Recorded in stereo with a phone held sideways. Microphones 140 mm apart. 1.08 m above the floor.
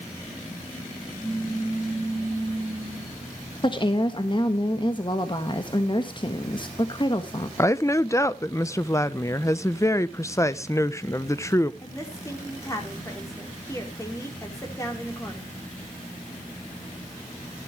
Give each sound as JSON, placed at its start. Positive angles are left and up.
{"t": 1.2, "sound": "a pop", "side_deg": 70, "distance_m": 6.5}
{"t": 3.6, "sound": "a woman speaking", "side_deg": 35, "distance_m": 1.4}
{"t": 7.6, "sound": "a woman speaking", "side_deg": 20, "distance_m": 0.6}
{"t": 11.8, "sound": "a woman speaking", "side_deg": 20, "distance_m": 3.5}